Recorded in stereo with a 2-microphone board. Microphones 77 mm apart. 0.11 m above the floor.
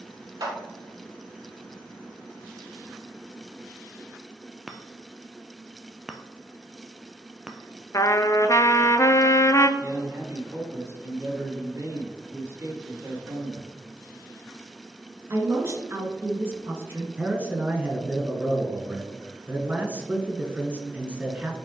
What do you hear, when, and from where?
0.4 s a clap: 60° right (ahead or behind), 2.5 m
4.7 s a chime: 5° right (ahead or behind), 0.6 m
7.9 s a trumpet: 45° left (ahead or behind), 0.5 m
9.8 s a man speaking: 40° right (ahead or behind), 3 m
15.3 s a woman speaking: 35° right (ahead or behind), 1.6 m
17.2 s a man speaking: 20° right (ahead or behind), 1.2 m